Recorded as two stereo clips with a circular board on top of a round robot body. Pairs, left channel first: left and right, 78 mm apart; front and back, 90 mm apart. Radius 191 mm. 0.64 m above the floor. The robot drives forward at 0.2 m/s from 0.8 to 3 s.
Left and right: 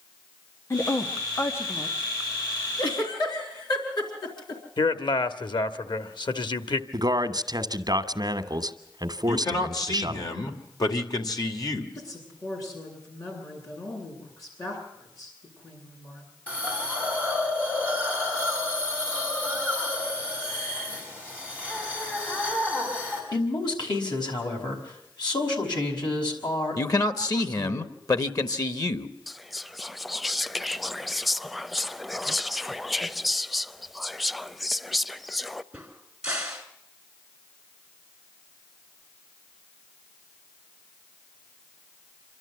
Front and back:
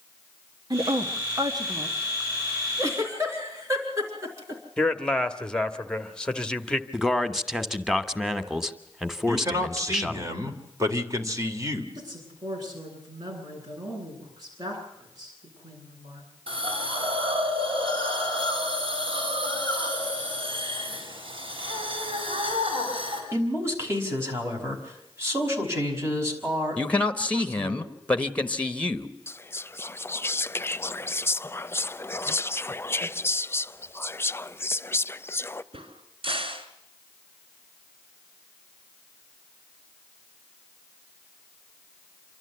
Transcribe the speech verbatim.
And oh, Archibald. Here at last is Africa, such as you picked. The guards tested Doc's manacles and forced him into the shuttle. You cannot see him, but he can see you. It's a poor sort of memory that only works backwards, the Queen remarked. In most cases, however, social changes are... You cannot see him, but he can see you.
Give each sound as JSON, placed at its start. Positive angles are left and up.
{"t": 0.7, "sound": "a woman speaking", "azimuth_deg": 145, "distance_m": 1.7}
{"t": 2.8, "sound": "a giggle", "azimuth_deg": 120, "distance_m": 4.0}
{"t": 4.8, "sound": "a man speaking", "azimuth_deg": 80, "distance_m": 1.5}
{"t": 6.9, "sound": "a man speaking", "azimuth_deg": -95, "distance_m": 1.5}
{"t": 9.3, "sound": "a man speaking", "azimuth_deg": 125, "distance_m": 2.5}
{"t": 11.9, "sound": "a woman speaking", "azimuth_deg": 135, "distance_m": 10.0}
{"t": 16.5, "sound": "a hiss", "azimuth_deg": 160, "distance_m": 6.0}
{"t": 23.3, "sound": "a man speaking", "azimuth_deg": 120, "distance_m": 5.5}
{"t": 26.8, "sound": "a man speaking", "azimuth_deg": 70, "distance_m": 1.2}
{"t": 29.3, "sound": "whispering", "azimuth_deg": 0, "distance_m": 0.8}
{"t": 35.7, "sound": "a crack", "azimuth_deg": -170, "distance_m": 3.0}